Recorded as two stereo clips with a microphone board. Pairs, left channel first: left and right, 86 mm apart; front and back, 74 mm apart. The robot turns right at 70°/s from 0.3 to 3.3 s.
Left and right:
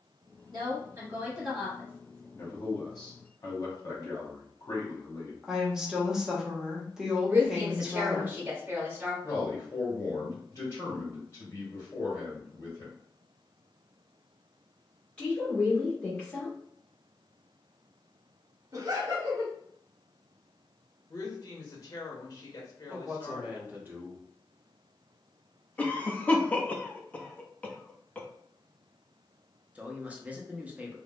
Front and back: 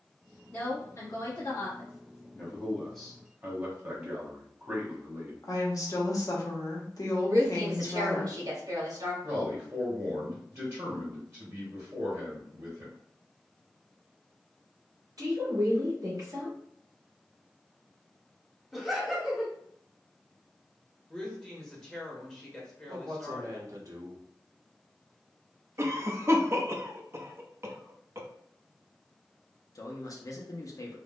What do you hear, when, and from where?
0.5 s a woman speaking: 80° right, 1.4 m; by 2.2 s 40° left, 1.4 m
2.3 s a man speaking: 45° left, 1.3 m; by 5.3 s 110° left, 1.3 m
5.4 s a woman speaking: 10° right, 0.9 m
7.3 s a woman speaking: 155° right, 1.0 m
9.2 s a man speaking: 140° left, 1.7 m
15.2 s a woman speaking: 160° left, 1.8 m
18.7 s laughter: 90° right, 1.0 m
21.1 s a woman speaking: 85° left, 0.8 m
22.9 s a man speaking: 155° right, 0.9 m
25.8 s a cough: 150° left, 0.6 m
29.8 s a man speaking: 20° right, 0.7 m